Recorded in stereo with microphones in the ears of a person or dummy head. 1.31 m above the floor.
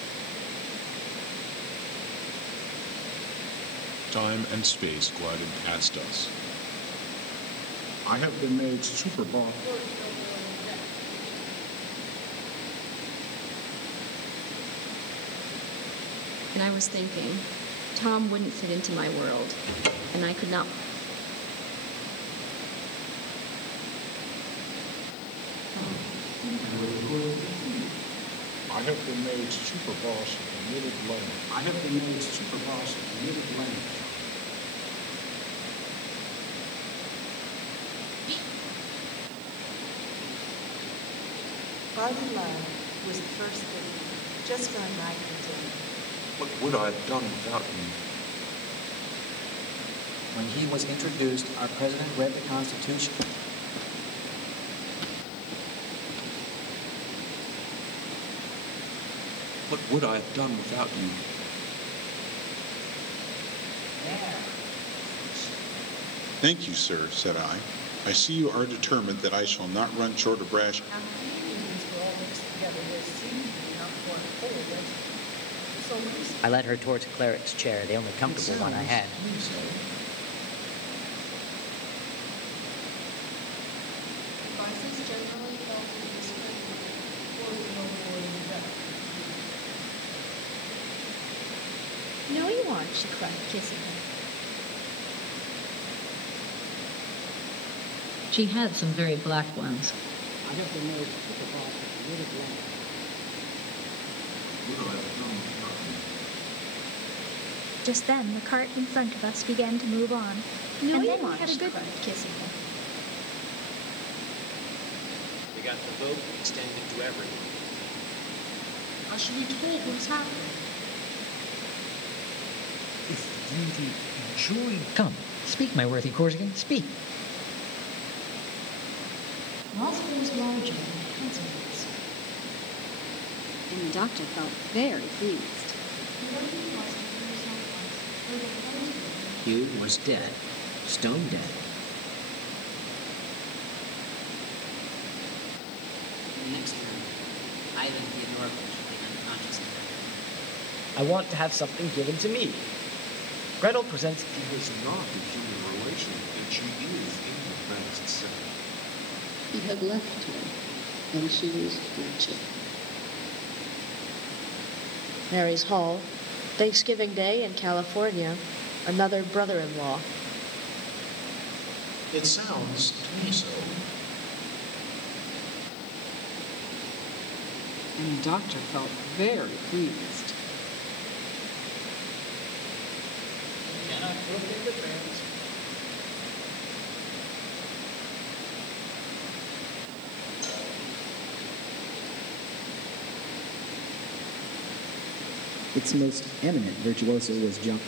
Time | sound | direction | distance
4.1 | a man speaking | 30° right (ahead or behind) | 0.5 m
8.1 | a man speaking | 75° right (ahead or behind) | 1.6 m
9.6 | a woman speaking | 60° right (ahead or behind) | 6.5 m
16.6 | a woman speaking | 70° right (ahead or behind) | 0.7 m
19.7 | a cupboard door | 75° right (ahead or behind) | 1.7 m
25.7 | a man speaking | 55° right (ahead or behind) | 8.5 m
28.7 | a man speaking | 35° right (ahead or behind) | 1.5 m
31.5 | a man speaking | 25° right (ahead or behind) | 3.5 m
38.3 | whispering | 55° right (ahead or behind) | 0.7 m
42.0 | a woman speaking | 30° right (ahead or behind) | 3 m
46.4 | a man speaking | 10° left (ahead or behind) | 1.8 m
50.3 | a man speaking | 25° right (ahead or behind) | 1.6 m
53.2 | footsteps | 55° right (ahead or behind) | 2.5 m
59.7 | a man speaking | 55° right (ahead or behind) | 1.2 m
64.0 | a woman speaking | 65° right (ahead or behind) | 8.5 m
66.4 | a man speaking | 40° right (ahead or behind) | 0.9 m
70.9 | a woman speaking | 45° right (ahead or behind) | 6 m
76.4 | a man speaking | 45° left (ahead or behind) | 0.6 m
78.3 | a man speaking | 65° right (ahead or behind) | 1.7 m
84.4 | a woman speaking | 80° right | 6 m
87.4 | a woman speaking | 50° right (ahead or behind) | 7 m
92.3 | a woman speaking | 35° right (ahead or behind) | 1.5 m
98.3 | a woman speaking | 10° right (ahead or behind) | 1.3 m
100.4 | a man speaking | 40° right (ahead or behind) | 1.0 m
104.4 | a man speaking | 70° right (ahead or behind) | 10 m
107.8 | a woman speaking | 60° right (ahead or behind) | 0.7 m
110.8 | a woman speaking | 80° right | 2 m
115.5 | a man speaking | 50° right (ahead or behind) | 2 m
119.1 | a woman speaking | 80° right | 3.5 m
123.1 | a man speaking | 55° left (ahead or behind) | 1.4 m
125.0 | a man speaking | 40° left (ahead or behind) | 0.6 m
129.7 | a woman speaking | 45° right (ahead or behind) | 7 m
133.7 | a woman speaking | 25° left (ahead or behind) | 0.5 m
136.2 | a woman speaking | 80° right | 10 m
139.4 | a man speaking | 65° right (ahead or behind) | 1.7 m
146.3 | a man speaking | 45° right (ahead or behind) | 4 m
151.0 | a man speaking | 10° right (ahead or behind) | 0.9 m
154.3 | a man speaking | 45° right (ahead or behind) | 2.5 m
159.5 | a woman speaking | 20° right (ahead or behind) | 2 m
165.3 | a woman speaking | 20° right (ahead or behind) | 0.7 m
172.1 | a man speaking | 80° right | 4 m
178.0 | a woman speaking | 30° left (ahead or behind) | 1.1 m
183.7 | a man speaking | 60° right (ahead or behind) | 6.5 m
190.4 | a cowbell | 50° right (ahead or behind) | 9.5 m
195.8 | a man speaking | 45° right (ahead or behind) | 0.7 m